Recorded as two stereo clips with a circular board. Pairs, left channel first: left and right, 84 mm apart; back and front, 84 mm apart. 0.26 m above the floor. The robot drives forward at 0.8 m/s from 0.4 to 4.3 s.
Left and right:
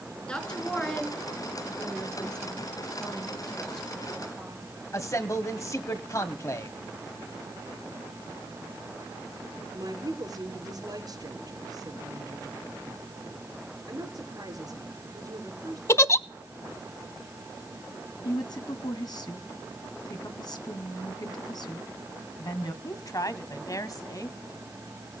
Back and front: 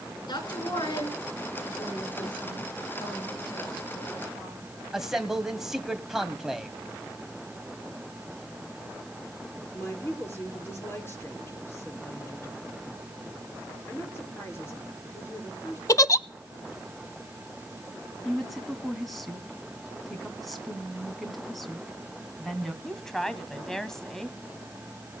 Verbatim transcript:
Doctor Warren. Assembled in secret conclave. My people seem to dislike strangers, said Barney. I'm not surprised as much because you're the first. He would sip before his soup, pick up a spoon and look into the soup, then no, you've tried it, I dare say.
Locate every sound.
0.3 s a woman speaking: 165° left, 4 m; by 4.7 s 170° left, 7 m
4.9 s a man speaking: 85° left, 1.8 m
9.7 s a woman speaking: 120° right, 5 m
15.9 s a giggle: 140° left, 0.5 m
18.2 s a woman speaking: 90° left, 2 m
22.8 s a woman speaking: 95° left, 1.4 m